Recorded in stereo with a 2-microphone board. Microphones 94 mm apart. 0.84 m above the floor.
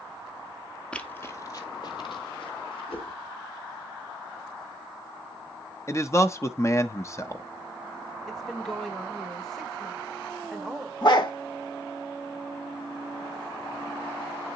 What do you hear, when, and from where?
0.9 s running footsteps: 10° left (ahead or behind), 0.8 m; by 2.9 s 70° left (ahead or behind), 2 m
2.9 s a whoosh: 85° left, 3 m
5.9 s a man speaking: 30° left (ahead or behind), 0.5 m
8.3 s a woman speaking: centre (ahead or behind), 1.5 m
11.0 s a dog barking: 55° left (ahead or behind), 1.0 m